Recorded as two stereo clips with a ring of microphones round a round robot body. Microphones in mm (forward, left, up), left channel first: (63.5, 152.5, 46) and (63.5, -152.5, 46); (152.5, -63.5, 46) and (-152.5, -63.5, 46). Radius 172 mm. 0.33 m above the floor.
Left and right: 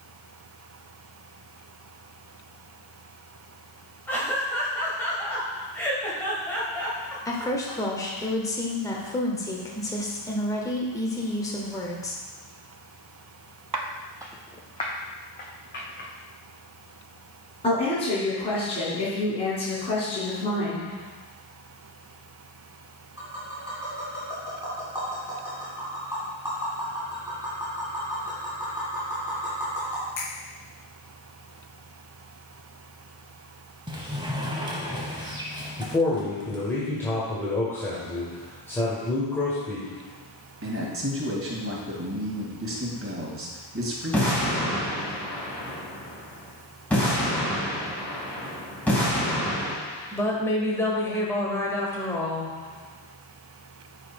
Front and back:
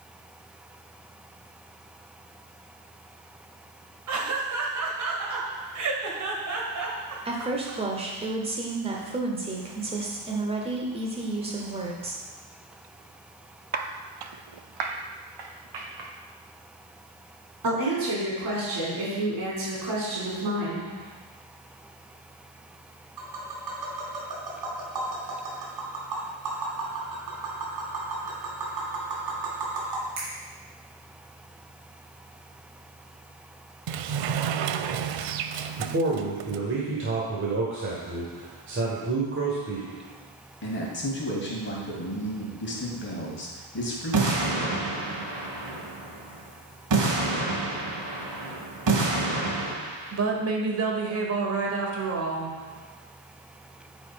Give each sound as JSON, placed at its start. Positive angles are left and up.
{"t": 4.1, "sound": "laughter", "azimuth_deg": 175, "distance_m": 1.5}
{"t": 7.2, "sound": "a woman speaking", "azimuth_deg": 150, "distance_m": 1.1}
{"t": 13.7, "sound": "footsteps", "azimuth_deg": -120, "distance_m": 0.5}
{"t": 17.6, "sound": "a woman speaking", "azimuth_deg": 165, "distance_m": 3.5}
{"t": 23.2, "sound": "tapping", "azimuth_deg": -175, "distance_m": 2.5}
{"t": 30.2, "sound": "a finger snap", "azimuth_deg": 140, "distance_m": 3.5}
{"t": 33.9, "sound": "a sliding door", "azimuth_deg": -170, "distance_m": 0.5}
{"t": 35.8, "sound": "a man speaking", "azimuth_deg": 170, "distance_m": 1.4}
{"t": 40.6, "sound": "a man speaking", "azimuth_deg": -50, "distance_m": 2.5}
{"t": 44.1, "sound": "an explosion", "azimuth_deg": 175, "distance_m": 2.5}
{"t": 50.1, "sound": "a woman speaking", "azimuth_deg": 170, "distance_m": 1.5}